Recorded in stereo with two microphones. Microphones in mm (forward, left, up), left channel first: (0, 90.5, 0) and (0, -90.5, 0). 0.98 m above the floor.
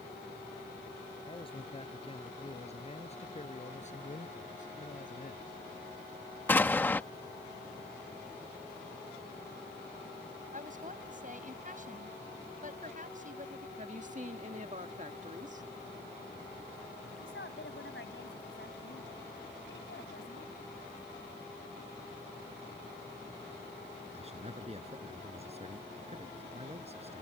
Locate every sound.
1.2 s a man speaking: 25° left (ahead or behind); by 5.5 s 45° left (ahead or behind)
6.5 s an explosion: 10° left (ahead or behind)
10.5 s a woman speaking: 45° right (ahead or behind)
13.8 s a woman speaking: 40° right (ahead or behind)
17.2 s a woman speaking: 75° left (ahead or behind)
24.1 s a man speaking: 35° right (ahead or behind)